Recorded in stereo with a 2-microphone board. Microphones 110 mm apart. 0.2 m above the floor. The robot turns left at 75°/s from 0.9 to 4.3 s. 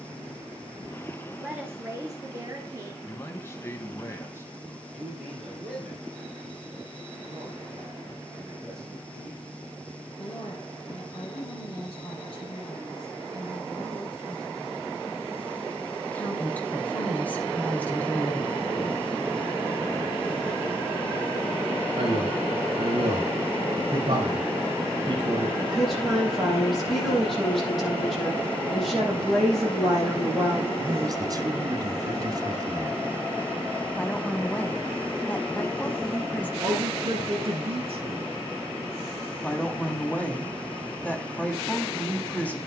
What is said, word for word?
Let us raise the barricade. You might have stayed away. You mean the women? Lord, that's the Lord, may open the man's heart to realize and may all live how each performance surprised and grew. Pitch pine fires speedily changed the temperature and shed a blaze of light on the wild. Here's the two hundred fifty-fifth year. Why don't run away? That frightful thing is always legit to beat you. Why don't run away? That frightful green prison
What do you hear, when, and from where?
1.4 s a woman speaking: 15° right, 1.5 m; by 3.0 s 130° right, 1.5 m
3.0 s a man speaking: 15° left (ahead or behind), 1.5 m; by 4.8 s 25° left (ahead or behind), 1.5 m
4.9 s a man speaking: 5° left (ahead or behind), 4 m
10.2 s a woman speaking: 60° left (ahead or behind), 4 m
16.1 s a woman speaking: 15° left (ahead or behind), 3.5 m
22.0 s a man speaking: 55° right (ahead or behind), 4 m
25.6 s a woman speaking: centre (ahead or behind), 7 m
30.8 s a man speaking: 35° right (ahead or behind), 1.1 m
34.0 s a woman speaking: 15° left (ahead or behind), 1.0 m
36.6 s a man speaking: 60° right (ahead or behind), 3 m
39.4 s a woman speaking: 15° left (ahead or behind), 1.8 m